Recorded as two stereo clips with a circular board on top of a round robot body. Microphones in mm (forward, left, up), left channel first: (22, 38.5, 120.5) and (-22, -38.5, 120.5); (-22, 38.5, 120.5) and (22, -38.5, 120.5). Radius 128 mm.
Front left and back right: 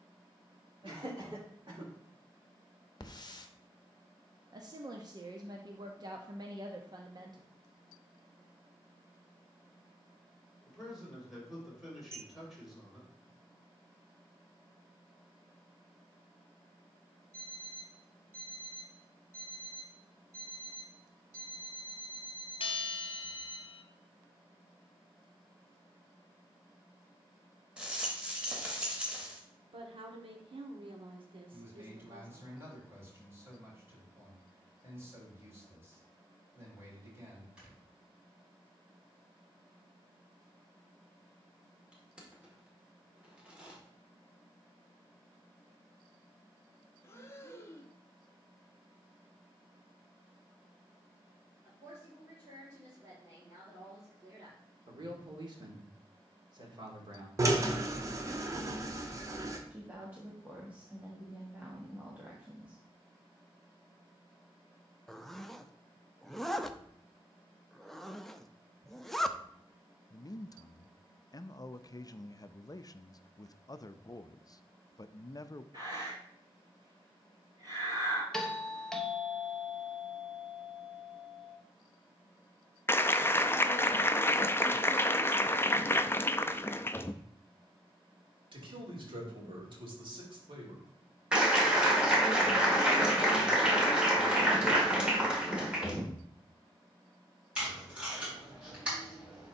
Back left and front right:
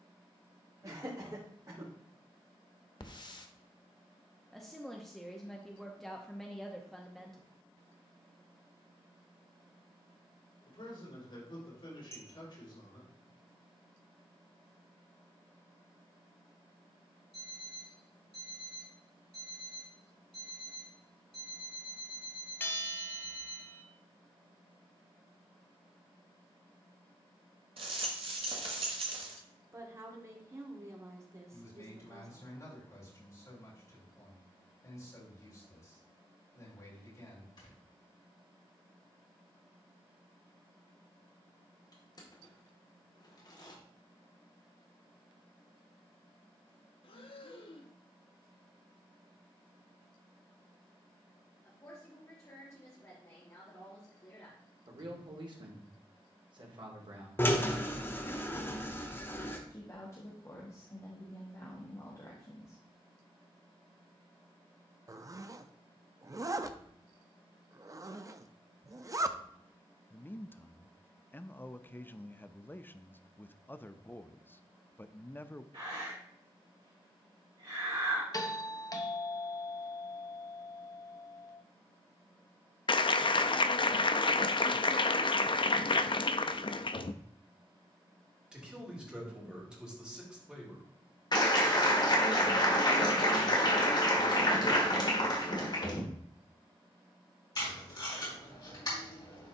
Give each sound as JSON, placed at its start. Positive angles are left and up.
{"t": 0.8, "sound": "laughter", "azimuth_deg": -105, "distance_m": 3.5}
{"t": 3.0, "sound": "a hiss", "azimuth_deg": 95, "distance_m": 0.9}
{"t": 4.5, "sound": "a woman speaking", "azimuth_deg": -155, "distance_m": 0.9}
{"t": 10.7, "sound": "a man speaking", "azimuth_deg": 155, "distance_m": 4.5}
{"t": 12.1, "sound": "a clink", "azimuth_deg": 180, "distance_m": 4.0}
{"t": 17.3, "sound": "an alarm clock", "azimuth_deg": 125, "distance_m": 4.5}
{"t": 22.6, "sound": "a bell", "azimuth_deg": 55, "distance_m": 0.8}
{"t": 27.8, "sound": "a rattle", "azimuth_deg": -40, "distance_m": 0.5}
{"t": 29.7, "sound": "a woman speaking", "azimuth_deg": -120, "distance_m": 1.7}
{"t": 31.5, "sound": "a man speaking", "azimuth_deg": 180, "distance_m": 4.0}
{"t": 37.6, "sound": "snoring", "azimuth_deg": 160, "distance_m": 4.0}
{"t": 41.9, "sound": "crushing", "azimuth_deg": 160, "distance_m": 2.0}
{"t": 47.0, "sound": "breathing", "azimuth_deg": 120, "distance_m": 0.9}
{"t": 51.6, "sound": "a woman speaking", "azimuth_deg": 180, "distance_m": 2.5}
{"t": 54.9, "sound": "a man speaking", "azimuth_deg": -90, "distance_m": 2.0}
{"t": 57.4, "sound": "a drill", "azimuth_deg": -175, "distance_m": 1.0}
{"t": 59.7, "sound": "a woman speaking", "azimuth_deg": 170, "distance_m": 1.5}
{"t": 65.1, "sound": "a zipper", "azimuth_deg": -25, "distance_m": 0.7}
{"t": 70.1, "sound": "a man speaking", "azimuth_deg": 60, "distance_m": 0.6}
{"t": 75.7, "sound": "breathing", "azimuth_deg": -80, "distance_m": 4.0}
{"t": 78.3, "sound": "a doorbell", "azimuth_deg": 140, "distance_m": 1.1}
{"t": 82.9, "sound": "a clap", "azimuth_deg": 120, "distance_m": 0.5}
{"t": 88.5, "sound": "a man speaking", "azimuth_deg": -140, "distance_m": 3.0}
{"t": 91.3, "sound": "a clap", "azimuth_deg": 160, "distance_m": 1.8}
{"t": 97.5, "sound": "tape being pulled", "azimuth_deg": 160, "distance_m": 4.5}